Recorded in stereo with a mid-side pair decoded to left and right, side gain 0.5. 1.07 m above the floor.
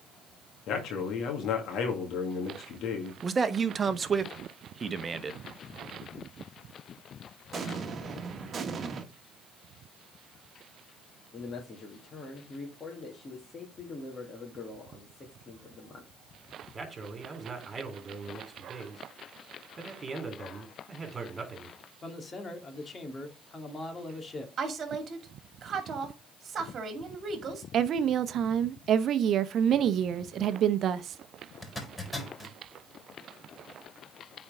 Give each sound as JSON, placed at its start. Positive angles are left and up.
{"t": 0.7, "sound": "a man speaking", "azimuth_deg": 70, "distance_m": 1.9}
{"t": 3.2, "sound": "a man speaking", "azimuth_deg": -30, "distance_m": 1.1}
{"t": 7.5, "sound": "an explosion", "azimuth_deg": -40, "distance_m": 1.5}
{"t": 11.3, "sound": "a man speaking", "azimuth_deg": 40, "distance_m": 2.5}
{"t": 16.7, "sound": "a man speaking", "azimuth_deg": -30, "distance_m": 3.5}
{"t": 22.0, "sound": "a man speaking", "azimuth_deg": 35, "distance_m": 2.0}
{"t": 24.6, "sound": "a woman speaking", "azimuth_deg": -40, "distance_m": 2.0}
{"t": 27.7, "sound": "a woman speaking", "azimuth_deg": -55, "distance_m": 0.8}
{"t": 31.6, "sound": "a zipper", "azimuth_deg": 15, "distance_m": 5.5}